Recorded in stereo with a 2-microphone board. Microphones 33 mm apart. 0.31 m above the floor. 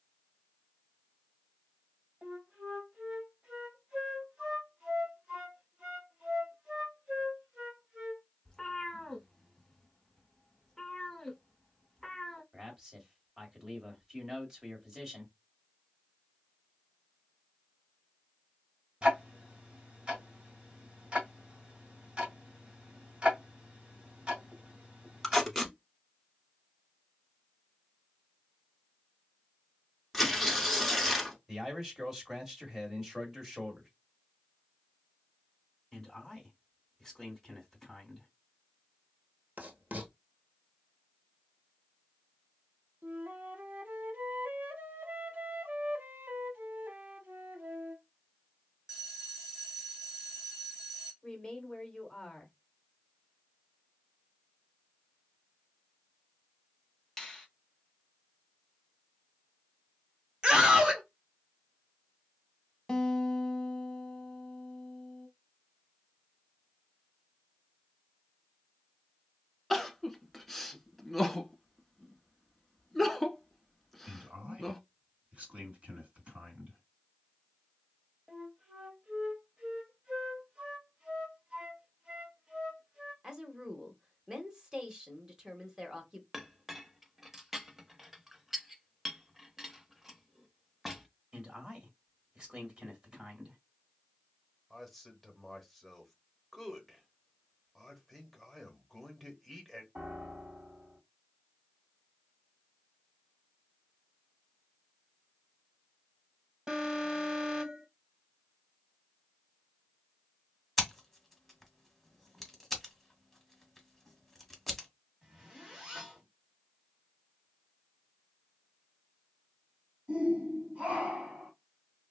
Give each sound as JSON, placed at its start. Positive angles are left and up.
{"t": 2.2, "sound": "a flute", "side_deg": -30, "distance_m": 1.4}
{"t": 8.4, "sound": "a cat meowing", "side_deg": 10, "distance_m": 0.8}
{"t": 12.5, "sound": "a man speaking", "side_deg": -15, "distance_m": 1.2}
{"t": 19.0, "sound": "ticking", "side_deg": -35, "distance_m": 1.5}
{"t": 25.2, "sound": "tape being pulled", "side_deg": 0, "distance_m": 0.9}
{"t": 30.1, "sound": "tearing paper", "side_deg": 0, "distance_m": 0.8}
{"t": 31.5, "sound": "a man speaking", "side_deg": -15, "distance_m": 1.4}
{"t": 35.9, "sound": "a man speaking", "side_deg": 0, "distance_m": 1.5}
{"t": 39.6, "sound": "writing", "side_deg": -65, "distance_m": 0.9}
{"t": 43.0, "sound": "a flute", "side_deg": -75, "distance_m": 0.6}
{"t": 48.9, "sound": "a bell", "side_deg": -15, "distance_m": 1.2}
{"t": 51.2, "sound": "a woman speaking", "side_deg": 20, "distance_m": 1.0}
{"t": 57.2, "sound": "a finger snap", "side_deg": 5, "distance_m": 1.0}
{"t": 60.4, "sound": "a scream", "side_deg": -25, "distance_m": 1.7}
{"t": 62.9, "sound": "a guitar", "side_deg": 15, "distance_m": 0.6}
{"t": 69.7, "sound": "crying", "side_deg": 5, "distance_m": 0.6}
{"t": 74.1, "sound": "a man speaking", "side_deg": -50, "distance_m": 2.0}
{"t": 78.3, "sound": "a flute", "side_deg": -30, "distance_m": 0.9}
{"t": 83.2, "sound": "a woman speaking", "side_deg": -25, "distance_m": 0.9}
{"t": 86.3, "sound": "a clink", "side_deg": -10, "distance_m": 0.5}
{"t": 91.3, "sound": "a man speaking", "side_deg": -30, "distance_m": 1.7}
{"t": 94.7, "sound": "a man speaking", "side_deg": 0, "distance_m": 0.9}
{"t": 100.0, "sound": "a piano", "side_deg": -65, "distance_m": 1.5}
{"t": 106.7, "sound": "an alarm", "side_deg": -25, "distance_m": 1.0}
{"t": 110.8, "sound": "scissors", "side_deg": 5, "distance_m": 1.0}
{"t": 115.2, "sound": "a zipper", "side_deg": -25, "distance_m": 1.3}
{"t": 120.1, "sound": "a shout", "side_deg": -40, "distance_m": 1.9}